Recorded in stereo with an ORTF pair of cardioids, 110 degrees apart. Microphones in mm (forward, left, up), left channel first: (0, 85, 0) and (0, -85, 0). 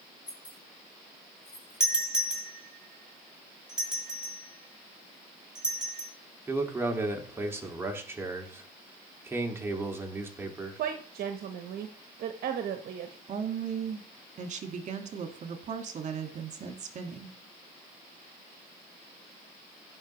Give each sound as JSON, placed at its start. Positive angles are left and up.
{"t": 0.3, "sound": "keys jangling", "azimuth_deg": 25, "distance_m": 5.0}
{"t": 1.8, "sound": "a doorbell", "azimuth_deg": -5, "distance_m": 4.5}
{"t": 6.5, "sound": "a man speaking", "azimuth_deg": -15, "distance_m": 2.5}
{"t": 10.8, "sound": "a woman speaking", "azimuth_deg": -65, "distance_m": 1.2}
{"t": 13.3, "sound": "a woman speaking", "azimuth_deg": -45, "distance_m": 2.0}